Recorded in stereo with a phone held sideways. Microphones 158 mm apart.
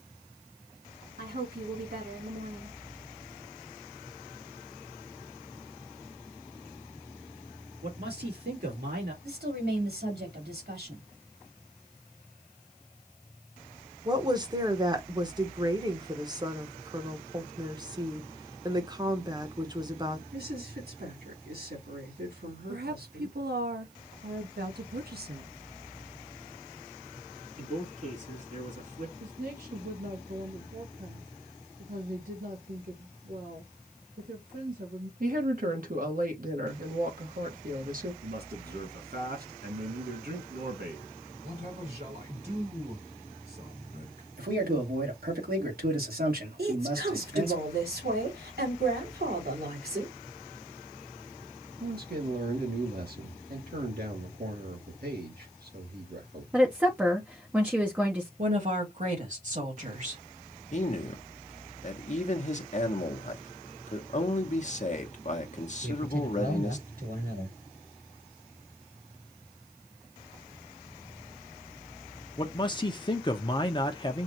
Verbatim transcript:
I hope you will be better in the morning. What must he think of my not- This still remained the subject of discussion. What was there that was degrading for the son of Colonel Polkner Seed in the combat which was about? Missus Fitzpatrick is separated from her Perhaps husband. People are, are about to purchase it. In both cases, there was a flip. His nation would not go on the warpath because they did not think it well. But their friends of him. He had returned to a late dinner in Walker Hartfield as if must observe a fast and may neither drink nor bathe. Whatever shall I do, son Rick? If we are to avoid a perfectly gratuitous assumption, we it's must comfortable this way, and Grandfather likes it. Winskin learned a new lesson and turned down the corner of the page, so he reckoned. But at supper, when she was going to... One of our greatest soldiers. He knew that even his animal life could only be saved by a considerable readiness to one another. What must he think of my not having...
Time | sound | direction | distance
1.2 | a woman speaking | 85° right | 3 m
7.8 | a man speaking | 85° right | 3.5 m
9.2 | a woman speaking | 80° right | 3.5 m
14.1 | a woman speaking | 25° right (ahead or behind) | 1.1 m
20.3 | a woman speaking | 85° right | 3 m
22.7 | a woman speaking | 80° right | 0.7 m
27.6 | a man speaking | 55° right (ahead or behind) | 2.5 m
29.2 | a woman speaking | 85° right | 1.7 m
35.2 | a woman speaking | 60° right (ahead or behind) | 1.4 m
38.2 | a man speaking | 80° right | 2 m
41.4 | a man speaking | 80° right | 3.5 m
44.4 | a man speaking | 70° right (ahead or behind) | 1.9 m
46.6 | a woman speaking | 85° right | 4.5 m
51.8 | a man speaking | 80° right | 3 m
56.5 | a woman speaking | 10° right (ahead or behind) | 0.7 m
58.4 | a woman speaking | 50° right (ahead or behind) | 2 m
60.7 | a man speaking | 50° left (ahead or behind) | 1.0 m
65.8 | a man speaking | 70° right (ahead or behind) | 5 m
72.4 | a man speaking | 30° left (ahead or behind) | 0.6 m